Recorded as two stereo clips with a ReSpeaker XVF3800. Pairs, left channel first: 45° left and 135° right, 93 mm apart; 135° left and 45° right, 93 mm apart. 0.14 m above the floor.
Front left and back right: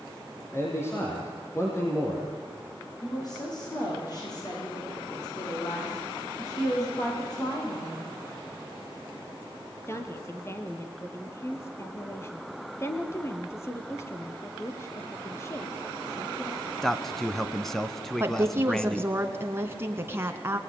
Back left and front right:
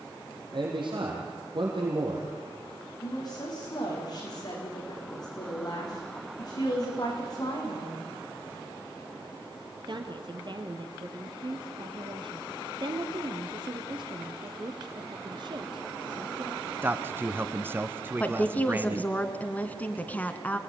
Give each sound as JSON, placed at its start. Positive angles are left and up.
{"t": 0.5, "sound": "a man speaking", "azimuth_deg": -15, "distance_m": 4.5}
{"t": 3.0, "sound": "a woman speaking", "azimuth_deg": 90, "distance_m": 10.0}
{"t": 9.9, "sound": "a woman speaking", "azimuth_deg": -15, "distance_m": 3.0}
{"t": 16.8, "sound": "a man speaking", "azimuth_deg": -35, "distance_m": 1.1}
{"t": 18.2, "sound": "a woman speaking", "azimuth_deg": -170, "distance_m": 1.4}